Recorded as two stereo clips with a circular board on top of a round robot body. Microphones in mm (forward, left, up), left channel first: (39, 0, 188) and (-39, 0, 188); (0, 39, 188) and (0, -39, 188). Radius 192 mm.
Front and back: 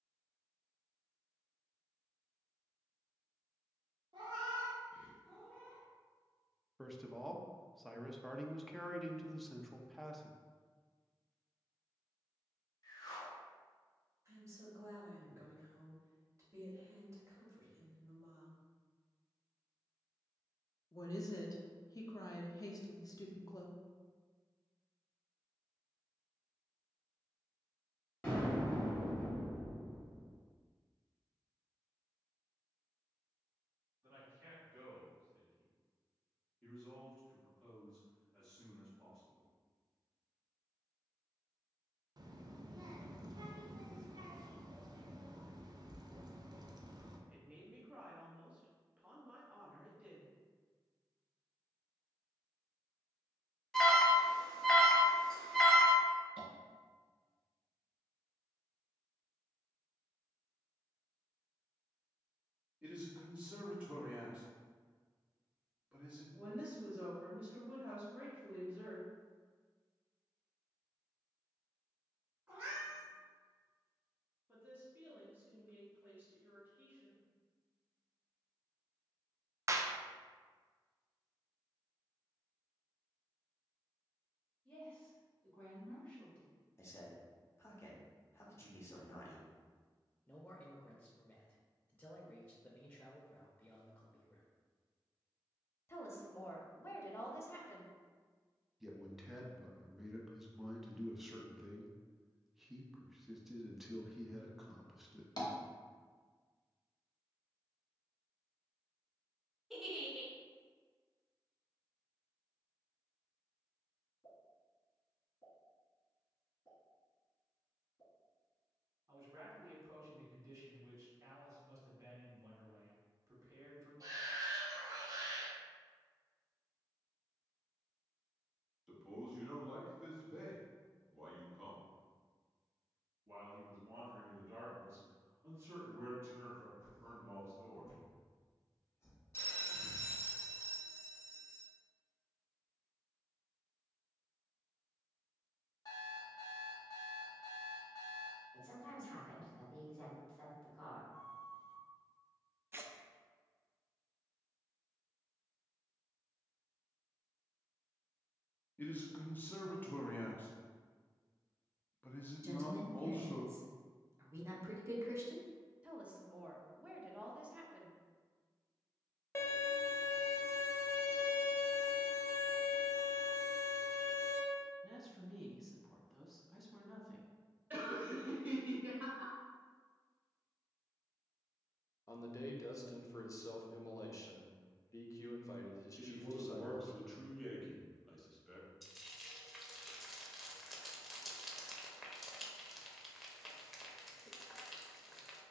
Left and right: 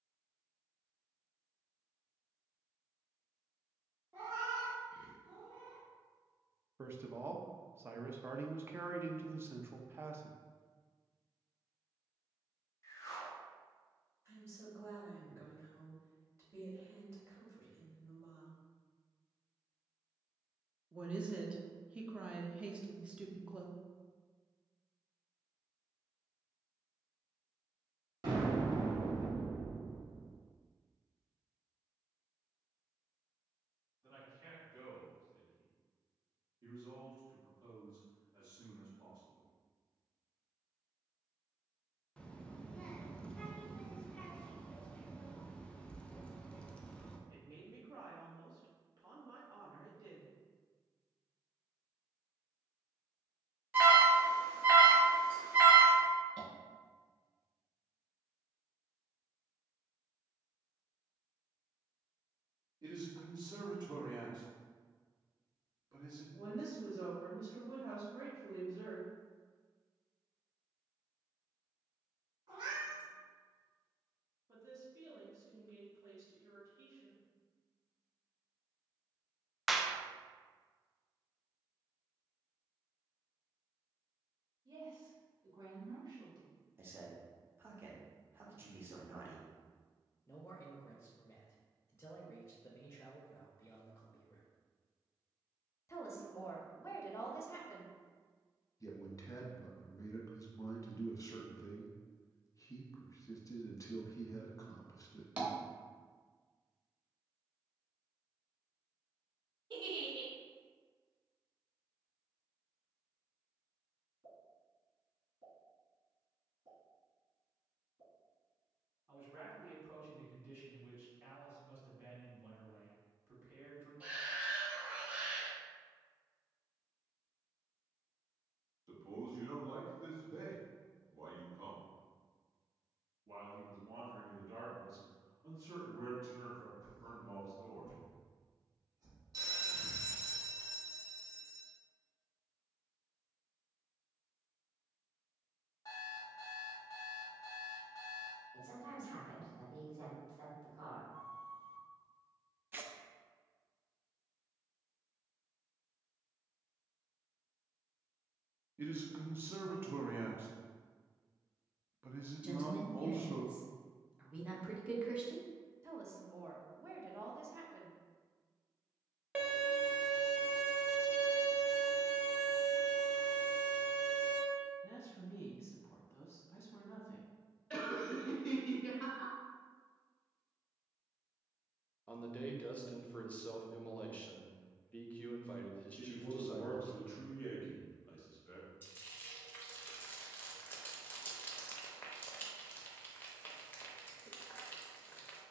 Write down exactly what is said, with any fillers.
First of all, Cyrus Harding was carried into the central passage. I am so glad I am going home, to be at hand to comfort him and mamma. What is it? He cried, hastily stooping close. Then I can't go, said he. He resolved to propose as soon as possible. Happy for this happy Christopher. It made me cry almost. Upon my honor, it did. It is a conservatory answer. But is it... When this was over, Mister Woodhouse gratefully observed, but this feeling soon gave place to irritation. Yes, the Grand Marshal. I said, Puckett, how could you be so naughty? No more immigrants were met until I reached the Mayflower route beyond the Columbia River. Tell us some more. Where did all this happen? Yet when Tad Butler made up his mind to do a certain thing, he persisted until he had accomplished it. I was rapidly approaching the condition in which Alice must abandon Wonderland, prepared for... Suppose you don't like this bay. Why you come? While he was wandering in the darkness, uncertain where to turn from Fernwald's door, it sometimes happened that the exempt felt the car. It is a conservatory answer. But is it Gentlemen, not also... innocence. Are we not pretty good, Kirsten? Tell us some more. Where did all this happen? As for me, said Porthos, I swear nothing. On the day destined for his self-immolation, B Q invited his it chief disciples. It is one of the marks of a true Yankee, I suspect.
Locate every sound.
4.1 s a cat meowing: 155° right, 0.8 m; by 5.8 s 65° right, 0.9 m
6.8 s a man speaking: 85° right, 0.6 m
12.8 s a whoosh: 40° left, 0.7 m
14.2 s a woman speaking: 140° right, 1.7 m
20.9 s a woman speaking: 20° right, 0.7 m
28.2 s an explosion: 65° right, 1.7 m
34.0 s a man speaking: 125° right, 1.9 m
36.6 s a man speaking: 80° right, 1.5 m
42.2 s a child speaking: 165° left, 0.7 m
47.3 s a woman speaking: 110° right, 1.1 m
53.7 s an alarm: 70° right, 1.0 m
56.4 s tapping: 165° left, 0.5 m
62.8 s a man speaking: 105° right, 1.8 m
66.3 s a woman speaking: 120° right, 1.9 m
72.5 s a cat meowing: 110° right, 1.6 m
74.5 s a woman speaking: 120° right, 1.7 m
79.7 s a clap: 175° right, 0.5 m
84.7 s a woman speaking: 70° right, 1.8 m
86.8 s a man speaking: 40° right, 1.1 m
90.3 s a man speaking: 55° left, 0.7 m
95.9 s a woman speaking: 45° left, 0.8 m
98.8 s a man speaking: 95° left, 0.8 m
105.4 s tapping: 20° right, 1.0 m
109.7 s a giggle: 95° right, 0.8 m
114.2 s a pop: 55° right, 1.7 m
119.1 s a man speaking: 150° right, 1.8 m
124.0 s a shout: 160° right, 1.1 m
128.9 s a man speaking: 95° right, 1.3 m
133.3 s a man speaking: 130° right, 1.9 m
136.8 s a whoosh: 50° right, 1.0 m
139.3 s a bell: 55° right, 0.8 m
145.8 s an alarm clock: 40° left, 0.6 m
148.5 s a woman speaking: 75° right, 1.8 m
151.1 s a flute: 85° right, 1.8 m
152.7 s tearing paper: 140° right, 0.5 m
158.8 s a man speaking: 50° right, 0.7 m
162.4 s a woman speaking: 155° right, 0.9 m
165.8 s a woman speaking: 115° right, 0.8 m
169.3 s a violin: 25° right, 0.8 m
174.8 s a woman speaking: 90° left, 1.0 m
177.7 s laughter: 155° left, 1.0 m
182.1 s a man speaking: 25° left, 0.7 m
186.0 s a man speaking: 85° left, 1.0 m
188.8 s frying: 90° left, 0.8 m